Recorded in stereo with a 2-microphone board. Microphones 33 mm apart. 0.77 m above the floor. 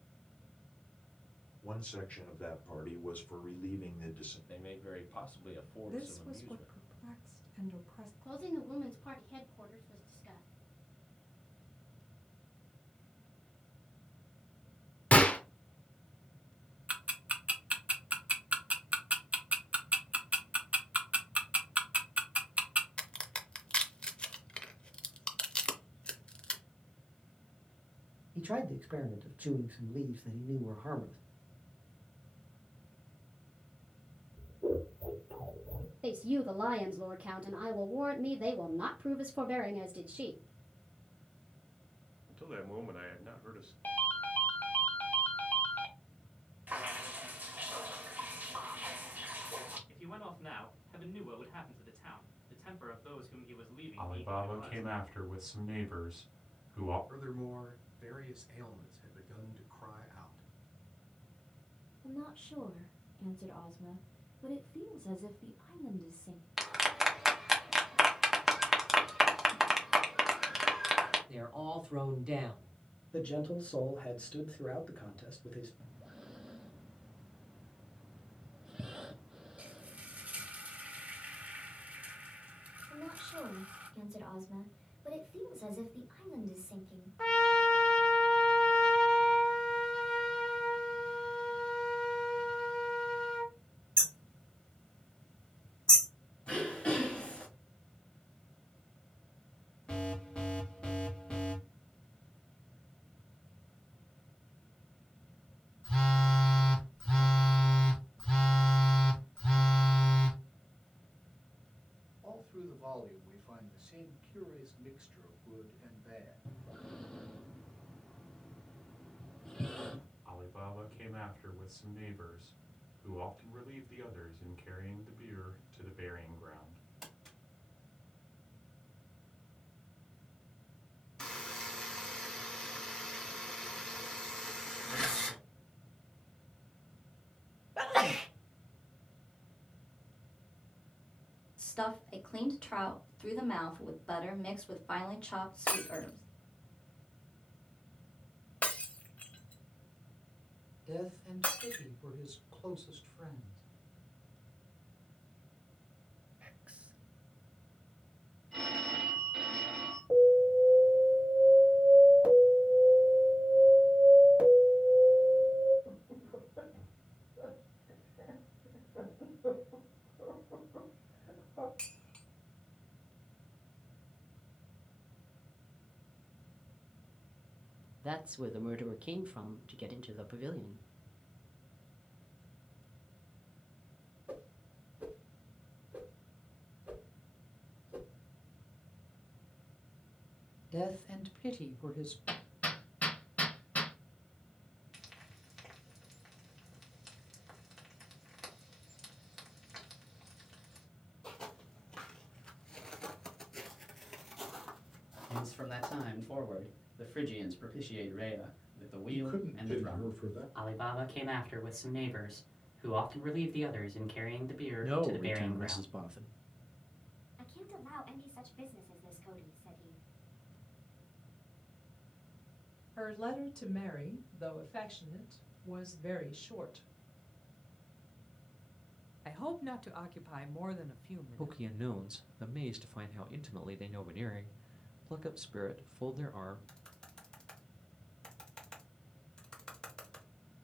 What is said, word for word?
One section of that party was for relieving the dis- They may very possibly afford this some amusement. This was what perplexed and oppressed. Closing the Women's Party headquarters was discussed. He tried the experiment of chewing some leaves that he knew were harmless. Face you the lions, Lord Count, and I will warrant me they will not prove as forbearing as did she. Until that moment, I had not heard us. If he went off now, heaven knew what would happen to the town. The temper of those whom he was leaving. Ali Baba came after with some neighbors, who all. Furthermore, various ailments had begun to cry out. I'm not sure, answered Ozma, but it feels as if the island is sinking. They are all thrown down. The gentle soul had stood throughout the contest with his... I'm not sure, answered Ozma, but it feels as if the island is sinking. Volume, we find the same curious mixture of good and bad. Ali Baba came after with some neighbors, who often relieved the others in carrying the bier to the burying ground. Stuff a cleaned trout through the mouth with butter mixed with finely chopped sweet herbs. Death and Sticky were his closest friends. X. That's where the murderer came from to get into the pavilion. Death and Pity were his... Hence, from that time forward, the Phrygians propitiate Rhea with the wheel and the drum. Ali Baba came after with some neighbors, who often relieved the others in carrying the bier no, to the burying ground. Missus Bonfin. I can't allow any such business as this, Cody, said he. Her letter to Mary, though affectionate, was very short. I hope not to occupy more than a few minutes. Pokey unknowns, amazed to find how intimately they know Veneering, pluck up spirit, fold their arm,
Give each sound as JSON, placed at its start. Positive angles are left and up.
{"t": 1.6, "sound": "a man speaking", "side_deg": 35, "distance_m": 1.8}
{"t": 4.5, "sound": "a man speaking", "side_deg": 50, "distance_m": 1.2}
{"t": 5.9, "sound": "a woman speaking", "side_deg": 10, "distance_m": 1.1}
{"t": 8.2, "sound": "a woman speaking", "side_deg": 45, "distance_m": 1.3}
{"t": 15.1, "sound": "a gunshot", "side_deg": 45, "distance_m": 0.5}
{"t": 16.9, "sound": "ticking", "side_deg": -50, "distance_m": 0.7}
{"t": 23.0, "sound": "a crack", "side_deg": 35, "distance_m": 0.5}
{"t": 28.4, "sound": "a man speaking", "side_deg": -65, "distance_m": 1.1}
{"t": 34.4, "sound": "scissors", "side_deg": -45, "distance_m": 1.2}
{"t": 36.0, "sound": "a woman speaking", "side_deg": -40, "distance_m": 0.8}
{"t": 42.3, "sound": "a man speaking", "side_deg": -30, "distance_m": 0.9}
{"t": 43.8, "sound": "a ringtone", "side_deg": 75, "distance_m": 0.7}
{"t": 46.7, "sound": "dripping", "side_deg": -80, "distance_m": 1.0}
{"t": 49.9, "sound": "a man speaking", "side_deg": 30, "distance_m": 1.9}
{"t": 54.0, "sound": "a man speaking", "side_deg": -5, "distance_m": 2.0}
{"t": 57.1, "sound": "a man speaking", "side_deg": -15, "distance_m": 2.0}
{"t": 62.0, "sound": "a woman speaking", "side_deg": 30, "distance_m": 0.7}
{"t": 66.6, "sound": "a clap", "side_deg": -5, "distance_m": 0.9}
{"t": 71.3, "sound": "a man speaking", "side_deg": -25, "distance_m": 1.3}
{"t": 73.1, "sound": "a man speaking", "side_deg": 40, "distance_m": 1.4}
{"t": 75.8, "sound": "breathing", "side_deg": -15, "distance_m": 0.6}
{"t": 79.6, "sound": "frying", "side_deg": -55, "distance_m": 1.1}
{"t": 82.9, "sound": "a woman speaking", "side_deg": -15, "distance_m": 2.0}
{"t": 87.2, "sound": "a trumpet", "side_deg": 25, "distance_m": 0.9}
{"t": 94.0, "sound": "hammering", "side_deg": 35, "distance_m": 1.7}
{"t": 96.5, "sound": "throat clearing", "side_deg": 40, "distance_m": 2.5}
{"t": 99.9, "sound": "an alarm", "side_deg": 35, "distance_m": 1.5}
{"t": 105.8, "sound": "a phone buzzing", "side_deg": 25, "distance_m": 1.5}
{"t": 112.2, "sound": "a man speaking", "side_deg": -20, "distance_m": 1.7}
{"t": 116.5, "sound": "breathing", "side_deg": 20, "distance_m": 0.8}
{"t": 120.2, "sound": "a man speaking", "side_deg": 0, "distance_m": 1.8}
{"t": 127.0, "sound": "crumpling", "side_deg": 5, "distance_m": 2.0}
{"t": 131.2, "sound": "a buzzer", "side_deg": 30, "distance_m": 1.5}
{"t": 137.8, "sound": "a sneeze", "side_deg": -10, "distance_m": 0.6}
{"t": 141.6, "sound": "a woman speaking", "side_deg": 35, "distance_m": 1.5}
{"t": 145.7, "sound": "breaking glass", "side_deg": 55, "distance_m": 0.8}
{"t": 150.9, "sound": "a woman speaking", "side_deg": -15, "distance_m": 2.0}
{"t": 156.4, "sound": "whispering", "side_deg": -45, "distance_m": 0.5}
{"t": 158.5, "sound": "a phone ringing", "side_deg": 10, "distance_m": 1.6}
{"t": 160.1, "sound": "an alarm", "side_deg": -65, "distance_m": 1.2}
{"t": 165.8, "sound": "laughter", "side_deg": 40, "distance_m": 1.4}
{"t": 171.8, "sound": "dishes clattering", "side_deg": 35, "distance_m": 0.6}
{"t": 178.0, "sound": "a woman speaking", "side_deg": -40, "distance_m": 0.6}
{"t": 184.3, "sound": "a whoosh", "side_deg": -60, "distance_m": 1.0}
{"t": 190.7, "sound": "a woman speaking", "side_deg": 35, "distance_m": 0.8}
{"t": 192.3, "sound": "hammering", "side_deg": 55, "distance_m": 0.9}
{"t": 194.9, "sound": "frying", "side_deg": 0, "distance_m": 1.5}
{"t": 201.2, "sound": "footsteps", "side_deg": 25, "distance_m": 1.5}
{"t": 205.3, "sound": "a man speaking", "side_deg": 10, "distance_m": 1.6}
{"t": 209.1, "sound": "a man speaking", "side_deg": -5, "distance_m": 2.0}
{"t": 210.6, "sound": "a man speaking", "side_deg": 5, "distance_m": 1.8}
{"t": 214.8, "sound": "a man speaking", "side_deg": -25, "distance_m": 0.6}
{"t": 217.4, "sound": "a woman speaking", "side_deg": 45, "distance_m": 2.5}
{"t": 223.0, "sound": "a woman speaking", "side_deg": 25, "distance_m": 1.5}
{"t": 229.2, "sound": "a man speaking", "side_deg": 5, "distance_m": 0.5}
{"t": 231.4, "sound": "a man speaking", "side_deg": -25, "distance_m": 0.6}
{"t": 236.7, "sound": "typing on a keyboard", "side_deg": 30, "distance_m": 0.9}